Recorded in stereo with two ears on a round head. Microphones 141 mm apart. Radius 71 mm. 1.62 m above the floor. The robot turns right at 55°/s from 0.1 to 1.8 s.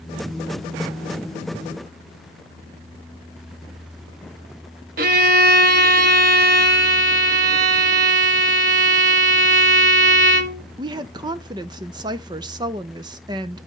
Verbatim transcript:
We had confidence in Cypher's sullenness and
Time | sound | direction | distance
5.0 | a violin | 55° right (ahead or behind) | 1.5 m
10.8 | a woman speaking | 25° right (ahead or behind) | 0.7 m